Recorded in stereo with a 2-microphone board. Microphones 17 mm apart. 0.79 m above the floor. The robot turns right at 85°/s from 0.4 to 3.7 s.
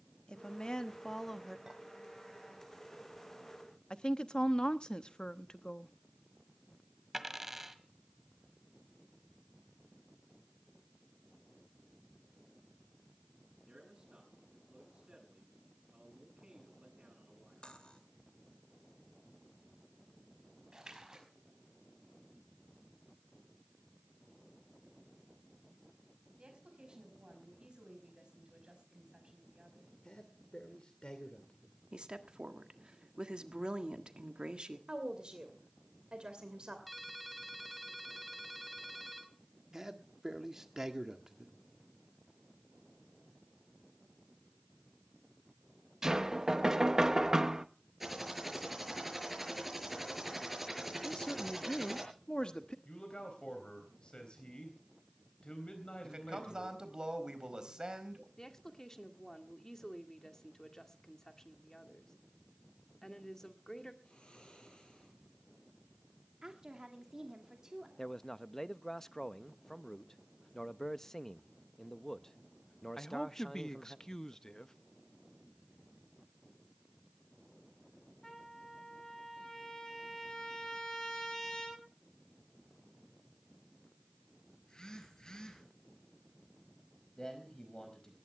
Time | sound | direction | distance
0.3 | a woman speaking | 95° left | 1.1 m
1.7 | a clink | 20° right (ahead or behind) | 6.5 m
3.9 | a woman speaking | 60° left (ahead or behind) | 0.8 m
7.1 | a dropped coin | 15° right (ahead or behind) | 1.5 m
13.7 | a man speaking | 60° right (ahead or behind) | 8.5 m
17.6 | cutlery clinking | 70° left (ahead or behind) | 2 m
20.7 | a splash | 45° right (ahead or behind) | 5.5 m
26.4 | a woman speaking | 55° right (ahead or behind) | 5 m
30.0 | a man speaking | 65° left (ahead or behind) | 2 m
31.9 | a woman speaking | 65° right (ahead or behind) | 1.7 m
34.9 | a woman speaking | 70° right (ahead or behind) | 2.5 m
36.9 | a ringtone | 5° left (ahead or behind) | 2.5 m
39.7 | a man speaking | 25° right (ahead or behind) | 1.8 m
46.0 | knocking | 35° right (ahead or behind) | 0.8 m
48.0 | typing on a keyboard | 20° right (ahead or behind) | 7 m
51.0 | a man speaking | 55° left (ahead or behind) | 1.1 m
52.9 | a man speaking | 75° left (ahead or behind) | 3.5 m
56.0 | a man speaking | 50° right (ahead or behind) | 3.5 m
58.4 | a woman speaking | 25° left (ahead or behind) | 1.8 m
64.0 | snoring | 80° left | 10 m
66.4 | a woman speaking | 30° right (ahead or behind) | 2 m
68.0 | a man speaking | 20° left (ahead or behind) | 0.6 m
73.0 | a man speaking | 30° left (ahead or behind) | 0.6 m
78.2 | a trumpet | 25° left (ahead or behind) | 6 m
84.6 | a phone buzzing | 50° left (ahead or behind) | 3.5 m
87.2 | a man speaking | 40° left (ahead or behind) | 5.5 m